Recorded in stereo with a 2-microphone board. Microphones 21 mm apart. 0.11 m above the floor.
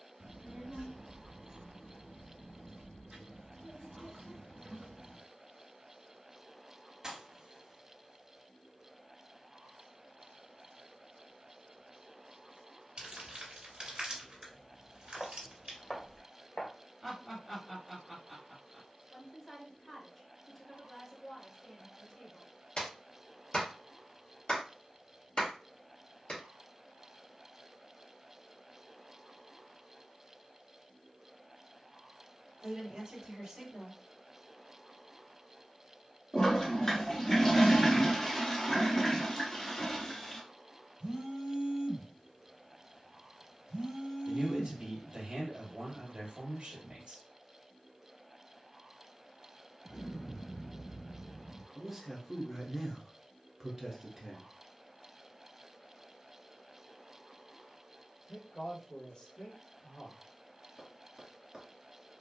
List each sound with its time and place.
0.2 s a child speaking: 25° right (ahead or behind), 0.8 m
7.0 s a pop: 30° right (ahead or behind), 2 m
13.0 s crumpling: 50° right (ahead or behind), 2.5 m
15.2 s footsteps: 5° right (ahead or behind), 0.8 m; by 16.7 s 35° left (ahead or behind), 1.4 m
17.0 s laughter: 10° right (ahead or behind), 1.9 m
19.1 s a woman speaking: 10° left (ahead or behind), 1.1 m
22.8 s a clap: 50° left (ahead or behind), 2 m
32.6 s a woman speaking: 40° right (ahead or behind), 2.0 m
36.3 s a toilet flushing: 20° left (ahead or behind), 1.3 m
41.0 s a phone buzzing: 45° right (ahead or behind), 2.5 m
44.3 s a man speaking: 60° right (ahead or behind), 2.5 m
49.9 s an explosion: 15° right (ahead or behind), 0.5 m
51.8 s a man speaking: 15° right (ahead or behind), 1.1 m
58.3 s a man speaking: 45° left (ahead or behind), 2.5 m
60.8 s tapping: 30° right (ahead or behind), 1.5 m